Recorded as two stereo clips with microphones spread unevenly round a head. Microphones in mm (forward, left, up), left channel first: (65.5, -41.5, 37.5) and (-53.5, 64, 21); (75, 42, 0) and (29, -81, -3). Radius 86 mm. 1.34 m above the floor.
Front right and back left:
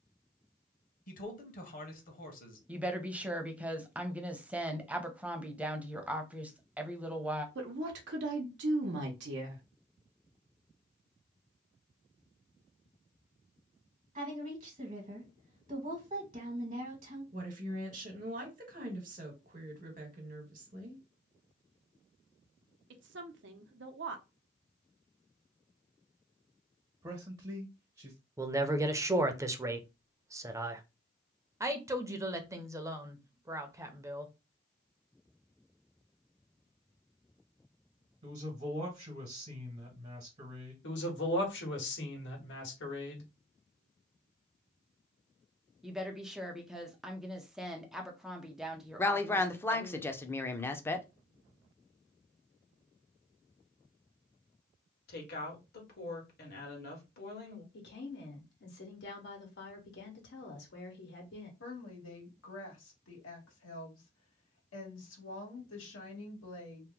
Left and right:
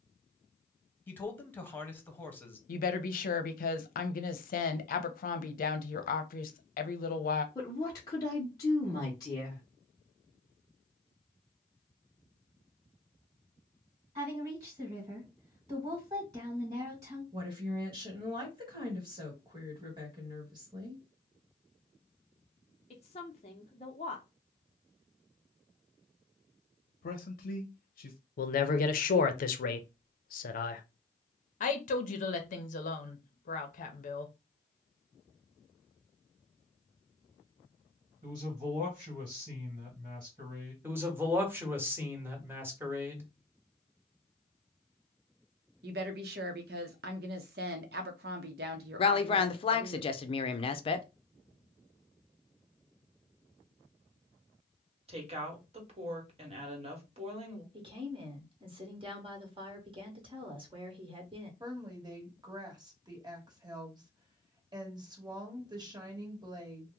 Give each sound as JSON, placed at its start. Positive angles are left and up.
{"t": 1.1, "sound": "a man speaking", "azimuth_deg": -5, "distance_m": 1.1}
{"t": 2.7, "sound": "a woman speaking", "azimuth_deg": 55, "distance_m": 0.7}
{"t": 7.5, "sound": "a woman speaking", "azimuth_deg": 140, "distance_m": 0.7}
{"t": 14.2, "sound": "a woman speaking", "azimuth_deg": -170, "distance_m": 1.4}
{"t": 17.3, "sound": "a woman speaking", "azimuth_deg": 180, "distance_m": 1.2}
{"t": 22.9, "sound": "a woman speaking", "azimuth_deg": 125, "distance_m": 0.7}
{"t": 27.0, "sound": "a man speaking", "azimuth_deg": 70, "distance_m": 0.7}
{"t": 28.4, "sound": "a man speaking", "azimuth_deg": 70, "distance_m": 0.6}
{"t": 31.6, "sound": "a woman speaking", "azimuth_deg": 75, "distance_m": 0.7}
{"t": 38.2, "sound": "a man speaking", "azimuth_deg": -175, "distance_m": 1.3}
{"t": 40.8, "sound": "a man speaking", "azimuth_deg": -35, "distance_m": 1.4}
{"t": 45.8, "sound": "a woman speaking", "azimuth_deg": -135, "distance_m": 0.6}
{"t": 49.0, "sound": "a woman speaking", "azimuth_deg": 35, "distance_m": 0.6}
{"t": 55.1, "sound": "a woman speaking", "azimuth_deg": -70, "distance_m": 1.4}
{"t": 57.7, "sound": "a woman speaking", "azimuth_deg": -60, "distance_m": 1.4}
{"t": 61.6, "sound": "a woman speaking", "azimuth_deg": -50, "distance_m": 1.4}